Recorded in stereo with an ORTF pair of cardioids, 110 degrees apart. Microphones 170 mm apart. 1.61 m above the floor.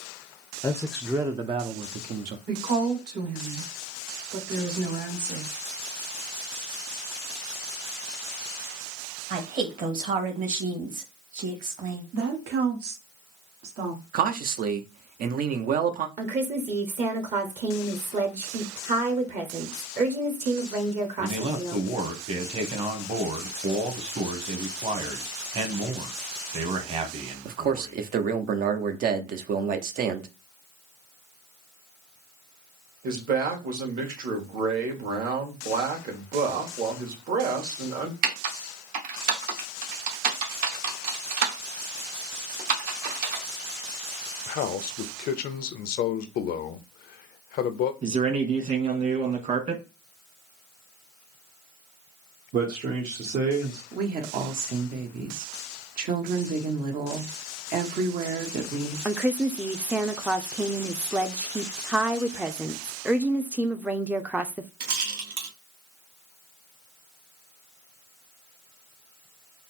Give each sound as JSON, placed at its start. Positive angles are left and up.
{"t": 0.6, "sound": "a man speaking", "azimuth_deg": 15, "distance_m": 0.6}
{"t": 2.5, "sound": "a woman speaking", "azimuth_deg": -65, "distance_m": 2.0}
{"t": 9.3, "sound": "a woman speaking", "azimuth_deg": -50, "distance_m": 1.7}
{"t": 12.1, "sound": "a woman speaking", "azimuth_deg": -70, "distance_m": 1.4}
{"t": 14.1, "sound": "a man speaking", "azimuth_deg": -55, "distance_m": 0.8}
{"t": 16.2, "sound": "a woman speaking", "azimuth_deg": -45, "distance_m": 1.1}
{"t": 21.2, "sound": "a man speaking", "azimuth_deg": -35, "distance_m": 1.3}
{"t": 27.4, "sound": "a man speaking", "azimuth_deg": -55, "distance_m": 0.8}
{"t": 33.0, "sound": "a man speaking", "azimuth_deg": -60, "distance_m": 1.8}
{"t": 38.2, "sound": "typing on a keyboard", "azimuth_deg": -55, "distance_m": 1.2}
{"t": 44.5, "sound": "a man speaking", "azimuth_deg": 65, "distance_m": 0.7}
{"t": 48.0, "sound": "a man speaking", "azimuth_deg": -45, "distance_m": 1.8}
{"t": 52.5, "sound": "a man speaking", "azimuth_deg": -60, "distance_m": 1.3}
{"t": 53.9, "sound": "a woman speaking", "azimuth_deg": -60, "distance_m": 1.1}
{"t": 59.0, "sound": "a woman speaking", "azimuth_deg": -10, "distance_m": 0.5}
{"t": 64.8, "sound": "a rattle", "azimuth_deg": -65, "distance_m": 1.3}